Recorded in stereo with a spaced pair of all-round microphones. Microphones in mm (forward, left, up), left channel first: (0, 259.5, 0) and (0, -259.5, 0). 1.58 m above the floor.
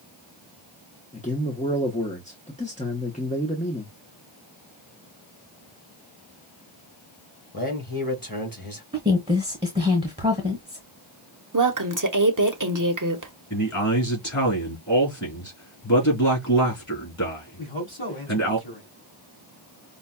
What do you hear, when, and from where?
1.1 s a man speaking: 15° left (ahead or behind), 0.8 m
7.5 s a man speaking: 40° left (ahead or behind), 3 m
8.9 s a woman speaking: 10° right (ahead or behind), 1.1 m
11.5 s a woman speaking: 40° right (ahead or behind), 0.9 m
13.5 s a man speaking: 35° left (ahead or behind), 3 m
17.6 s a man speaking: 45° left (ahead or behind), 2.5 m